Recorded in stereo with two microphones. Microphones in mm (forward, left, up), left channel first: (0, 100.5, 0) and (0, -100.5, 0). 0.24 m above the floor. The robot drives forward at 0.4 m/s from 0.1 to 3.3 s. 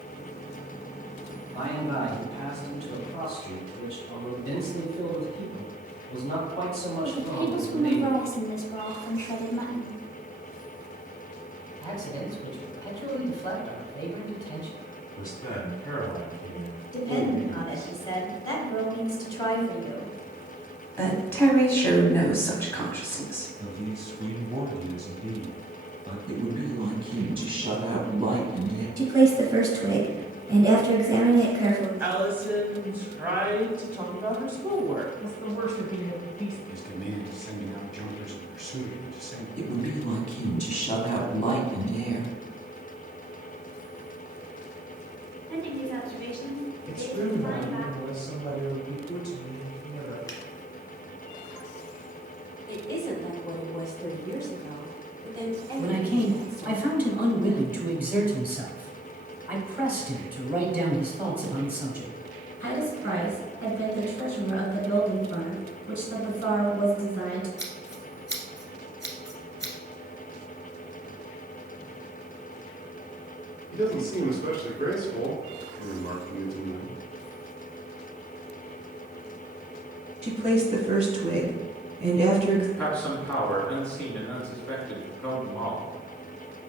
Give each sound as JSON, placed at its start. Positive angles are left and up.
{"t": 1.5, "sound": "a man speaking", "side_deg": 30, "distance_m": 1.2}
{"t": 7.0, "sound": "a woman speaking", "side_deg": 15, "distance_m": 1.0}
{"t": 11.8, "sound": "a man speaking", "side_deg": 20, "distance_m": 1.2}
{"t": 15.2, "sound": "a man speaking", "side_deg": 20, "distance_m": 1.4}
{"t": 16.9, "sound": "a woman speaking", "side_deg": 20, "distance_m": 1.1}
{"t": 21.0, "sound": "a woman speaking", "side_deg": 10, "distance_m": 1.5}
{"t": 23.6, "sound": "a man speaking", "side_deg": -30, "distance_m": 1.0}
{"t": 26.3, "sound": "a woman speaking", "side_deg": -25, "distance_m": 1.4}
{"t": 29.0, "sound": "a woman speaking", "side_deg": -20, "distance_m": 1.1}
{"t": 32.0, "sound": "a woman speaking", "side_deg": -10, "distance_m": 1.0}
{"t": 35.2, "sound": "a woman speaking", "side_deg": 35, "distance_m": 2.0}
{"t": 36.7, "sound": "a man speaking", "side_deg": 0, "distance_m": 1.4}
{"t": 39.6, "sound": "a woman speaking", "side_deg": 40, "distance_m": 1.3}
{"t": 45.5, "sound": "a woman speaking", "side_deg": 5, "distance_m": 1.8}
{"t": 46.9, "sound": "a woman speaking", "side_deg": 20, "distance_m": 1.1}
{"t": 50.3, "sound": "a finger snap", "side_deg": 15, "distance_m": 1.0}
{"t": 52.7, "sound": "a woman speaking", "side_deg": 20, "distance_m": 1.0}
{"t": 55.8, "sound": "a man speaking", "side_deg": -10, "distance_m": 0.9}
{"t": 62.6, "sound": "a woman speaking", "side_deg": 40, "distance_m": 2.0}
{"t": 67.6, "sound": "scissors", "side_deg": 15, "distance_m": 1.3}
{"t": 73.7, "sound": "a man speaking", "side_deg": 45, "distance_m": 1.7}
{"t": 80.2, "sound": "a woman speaking", "side_deg": -30, "distance_m": 1.2}
{"t": 82.8, "sound": "a man speaking", "side_deg": 5, "distance_m": 1.9}